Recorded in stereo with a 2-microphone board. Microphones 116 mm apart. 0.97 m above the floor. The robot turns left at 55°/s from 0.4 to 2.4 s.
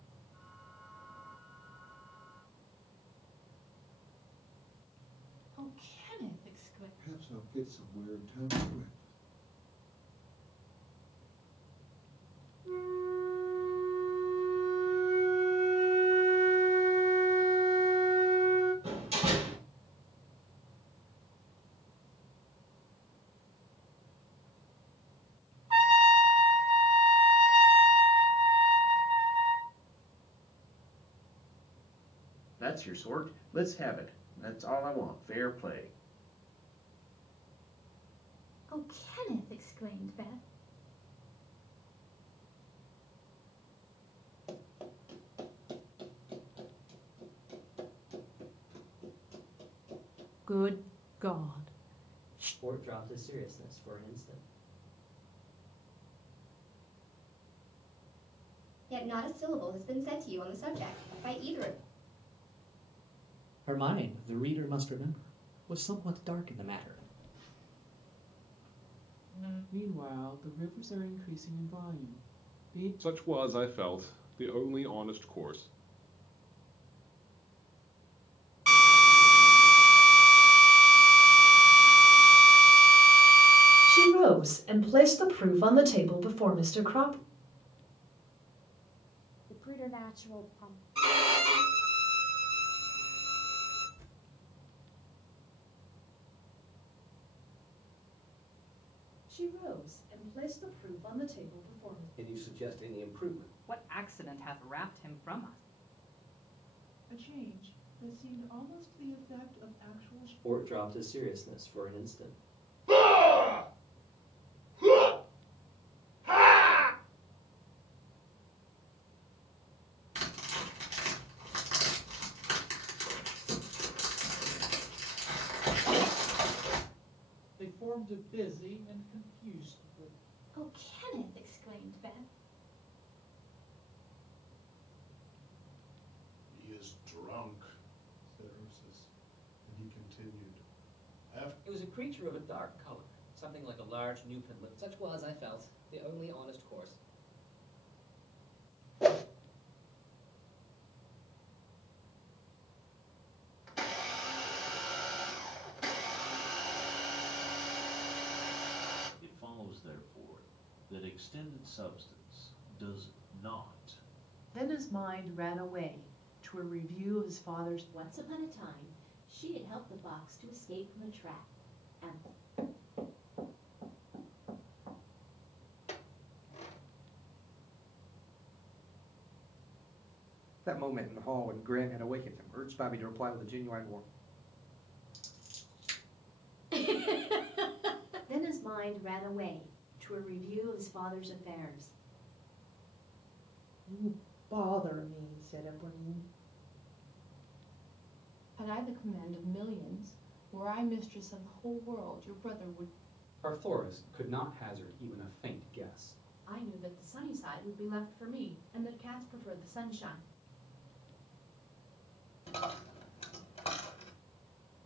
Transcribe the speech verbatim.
Oh, Kenneth exclaimed. Perhaps I'll get somewhere in time for breakfast. That's your sort. Let's have it. That's all I want. Fair play. Oh, Kenneth, exclaimed Beth. Good God. Sport dropped his seriousness for an instant. Yet not a syllable has been said to you on the subject by either of you. Her mind, the reader must remember, was somewhat dark in the matter. Meanwhile, the rivers are increasing in volume. Be Such was, I felt, the only honest course. She rose and placed the proof on the table before Mister Crop. The preternatural pump. She rose and placed the proof on the table before me. Can you suggest any improvement? What accident hath rapt him from us? A change that seemed almost the effect of actual... Sport dropped his seriousness for an instant. They formed a busy and confused group. Oh, Kenneth, exclaimed Beth. He is drunk, said Ursus, and he continued. After it was a creature of a dark color, something like a large Newfoundland. Such was, I felt, the only honest course. Therefore, that extended substance does not. Then his mind ran away to a review of his father's. Once upon a time, she had helped the fox to escape from a trap. And that moment in the hall when Grant had awakened him urged Bobby to reply with a genuine warmth. Then his mind ran away to a review of his father's affairs. You bother me, said Eponine. Had I the command of millions, were I mistress of the whole world, your brother would... Arthurus could not hazard even a faint guess. I knew that the sunny side would be left for me, and that cats prefer the sunshine.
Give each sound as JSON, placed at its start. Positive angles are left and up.
{"t": 5.5, "sound": "a woman speaking", "side_deg": -75, "distance_m": 1.5}
{"t": 7.0, "sound": "a man speaking", "side_deg": -55, "distance_m": 2.5}
{"t": 8.5, "sound": "a door slam", "side_deg": -50, "distance_m": 1.1}
{"t": 12.7, "sound": "a flute", "side_deg": -80, "distance_m": 1.3}
{"t": 18.8, "sound": "a door slam", "side_deg": -65, "distance_m": 2.5}
{"t": 25.7, "sound": "a trumpet", "side_deg": -50, "distance_m": 1.4}
{"t": 32.6, "sound": "a man speaking", "side_deg": 25, "distance_m": 0.7}
{"t": 38.7, "sound": "a woman speaking", "side_deg": 25, "distance_m": 0.7}
{"t": 44.5, "sound": "running footsteps", "side_deg": 0, "distance_m": 1.2}
{"t": 50.5, "sound": "a woman speaking", "side_deg": -15, "distance_m": 0.5}
{"t": 52.6, "sound": "a man speaking", "side_deg": -45, "distance_m": 1.0}
{"t": 58.9, "sound": "a woman speaking", "side_deg": -65, "distance_m": 2.5}
{"t": 60.7, "sound": "a drawer", "side_deg": -50, "distance_m": 2.5}
{"t": 63.7, "sound": "a man speaking", "side_deg": -50, "distance_m": 0.7}
{"t": 66.9, "sound": "a phone buzzing", "side_deg": -35, "distance_m": 2.0}
{"t": 69.7, "sound": "a woman speaking", "side_deg": -25, "distance_m": 0.7}
{"t": 73.0, "sound": "a man speaking", "side_deg": -15, "distance_m": 0.5}
{"t": 78.7, "sound": "a drill", "side_deg": -75, "distance_m": 2.0}
{"t": 83.9, "sound": "a woman speaking", "side_deg": -65, "distance_m": 1.9}
{"t": 89.5, "sound": "a woman speaking", "side_deg": 35, "distance_m": 0.6}
{"t": 91.0, "sound": "a violin", "side_deg": -45, "distance_m": 2.5}
{"t": 94.0, "sound": "tearing paper", "side_deg": -25, "distance_m": 0.6}
{"t": 99.3, "sound": "a woman speaking", "side_deg": -70, "distance_m": 3.5}
{"t": 102.2, "sound": "a man speaking", "side_deg": -45, "distance_m": 2.0}
{"t": 103.7, "sound": "a man speaking", "side_deg": 20, "distance_m": 0.8}
{"t": 107.1, "sound": "a woman speaking", "side_deg": -50, "distance_m": 3.0}
{"t": 110.4, "sound": "a man speaking", "side_deg": -40, "distance_m": 3.0}
{"t": 112.9, "sound": "a scream", "side_deg": -40, "distance_m": 1.5}
{"t": 120.2, "sound": "tearing paper", "side_deg": -75, "distance_m": 2.5}
{"t": 125.8, "sound": "a splash", "side_deg": -55, "distance_m": 2.5}
{"t": 127.6, "sound": "a man speaking", "side_deg": -60, "distance_m": 2.0}
{"t": 130.5, "sound": "a woman speaking", "side_deg": -50, "distance_m": 1.7}
{"t": 136.5, "sound": "a man speaking", "side_deg": -50, "distance_m": 3.0}
{"t": 141.7, "sound": "a man speaking", "side_deg": -70, "distance_m": 1.7}
{"t": 144.8, "sound": "a man speaking", "side_deg": -80, "distance_m": 1.1}
{"t": 149.0, "sound": "a whoosh", "side_deg": 0, "distance_m": 0.6}
{"t": 153.7, "sound": "a blender", "side_deg": 0, "distance_m": 1.1}
{"t": 159.2, "sound": "a man speaking", "side_deg": -50, "distance_m": 1.2}
{"t": 164.5, "sound": "a woman speaking", "side_deg": 5, "distance_m": 1.2}
{"t": 167.9, "sound": "a woman speaking", "side_deg": -70, "distance_m": 2.5}
{"t": 172.2, "sound": "knocking", "side_deg": -70, "distance_m": 3.5}
{"t": 175.9, "sound": "a clink", "side_deg": 70, "distance_m": 0.7}
{"t": 180.7, "sound": "a man speaking", "side_deg": -20, "distance_m": 0.7}
{"t": 185.1, "sound": "scissors", "side_deg": -75, "distance_m": 2.5}
{"t": 186.7, "sound": "a giggle", "side_deg": -40, "distance_m": 1.2}
{"t": 188.3, "sound": "a woman speaking", "side_deg": -75, "distance_m": 3.0}
{"t": 193.9, "sound": "a woman speaking", "side_deg": -60, "distance_m": 1.1}
{"t": 198.6, "sound": "a woman speaking", "side_deg": -60, "distance_m": 3.0}
{"t": 203.4, "sound": "a man speaking", "side_deg": -45, "distance_m": 1.9}
{"t": 206.5, "sound": "a woman speaking", "side_deg": -45, "distance_m": 1.5}
{"t": 212.5, "sound": "a dropped coin", "side_deg": 60, "distance_m": 1.1}